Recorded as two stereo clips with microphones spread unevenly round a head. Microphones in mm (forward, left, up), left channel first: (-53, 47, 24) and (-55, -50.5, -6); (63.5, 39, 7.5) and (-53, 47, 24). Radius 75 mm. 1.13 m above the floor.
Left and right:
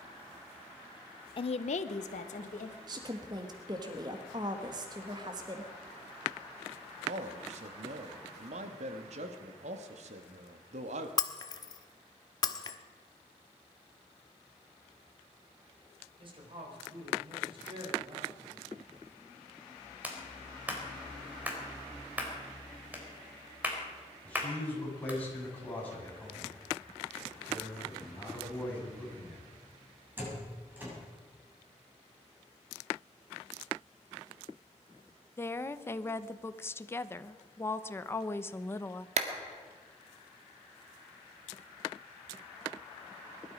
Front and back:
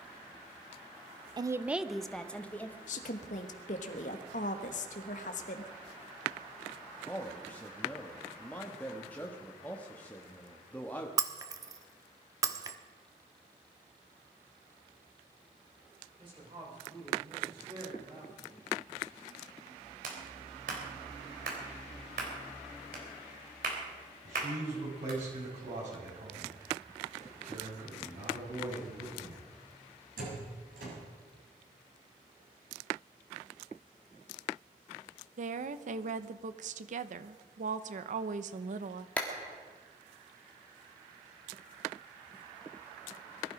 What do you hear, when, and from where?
1.4 s a woman speaking: 125° left, 0.6 m; by 2.8 s 70° left, 2.0 m
2.9 s a woman speaking: 35° right, 1.3 m
7.1 s a man speaking: 85° right, 1.4 m
11.2 s breaking glass: 120° left, 1.1 m
16.2 s a woman speaking: 125° right, 4.5 m
20.0 s a clap: 170° right, 3.5 m
24.2 s a man speaking: 165° left, 8 m
30.2 s a door slam: 165° right, 7 m
35.4 s a woman speaking: 160° left, 0.8 m
39.2 s a clap: 85° right, 1.8 m